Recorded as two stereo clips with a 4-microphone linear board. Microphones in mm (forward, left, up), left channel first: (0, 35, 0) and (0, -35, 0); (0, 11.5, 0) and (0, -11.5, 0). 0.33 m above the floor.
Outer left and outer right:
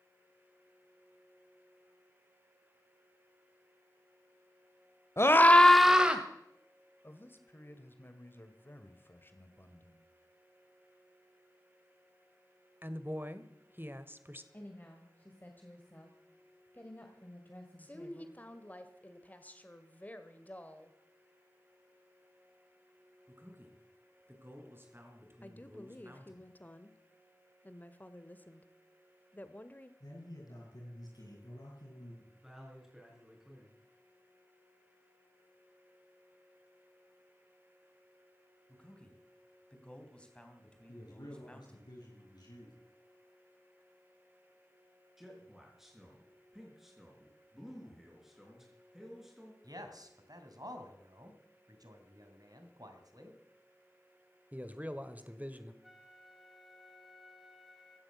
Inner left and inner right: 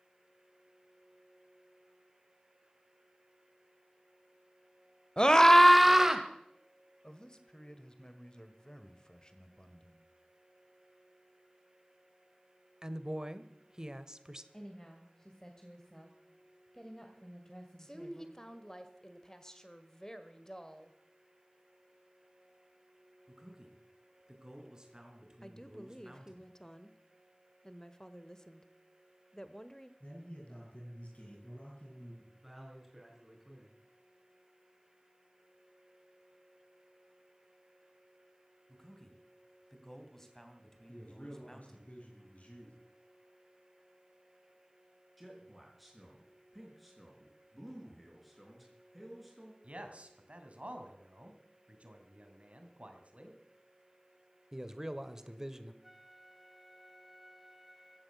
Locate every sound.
5.2 s a scream: 40° left (ahead or behind), 1.1 m; by 6.2 s 20° right (ahead or behind), 1.6 m
7.0 s a man speaking: 30° left (ahead or behind), 1.6 m
12.8 s a woman speaking: 30° right (ahead or behind), 1.1 m
14.5 s a woman speaking: 25° left (ahead or behind), 1.8 m
17.8 s a woman speaking: 20° left (ahead or behind), 1.5 m
23.3 s a man speaking: 30° right (ahead or behind), 3.5 m
25.4 s a woman speaking: 25° left (ahead or behind), 0.9 m
30.0 s a man speaking: 65° left (ahead or behind), 8.5 m
32.3 s a man speaking: 5° right (ahead or behind), 5.5 m
38.7 s a man speaking: 15° left (ahead or behind), 3 m
40.9 s a man speaking: 80° left, 7.5 m
45.2 s a man speaking: 5° right (ahead or behind), 5.5 m
49.6 s a man speaking: 65° right (ahead or behind), 2.5 m
54.5 s a man speaking: 20° right (ahead or behind), 1.2 m
55.8 s a flute: centre (ahead or behind), 1.0 m